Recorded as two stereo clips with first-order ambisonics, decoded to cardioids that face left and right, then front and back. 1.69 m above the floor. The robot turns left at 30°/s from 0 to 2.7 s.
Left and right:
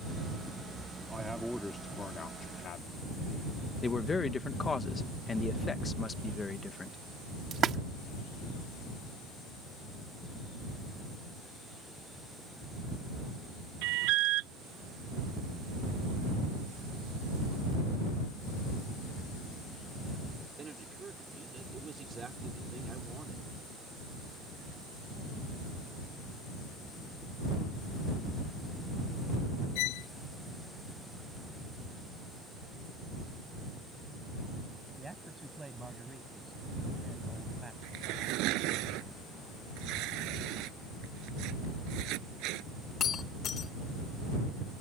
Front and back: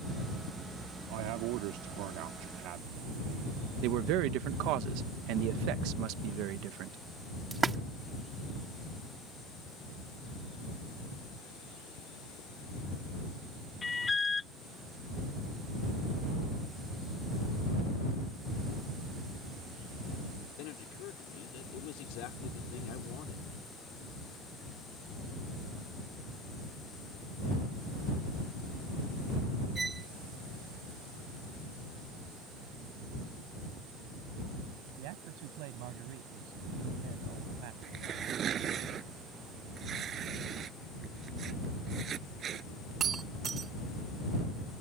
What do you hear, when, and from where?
1.1 s a man speaking: 170° right; by 3.6 s 145° left
3.8 s a man speaking: 165° left
7.5 s a splash: 120° right
13.8 s an alarm: 75° right
20.6 s a man speaking: 20° right
29.8 s a violin: 105° left
35.0 s a man speaking: 170° right
37.8 s tearing paper: 120° right
43.0 s breaking glass: 135° left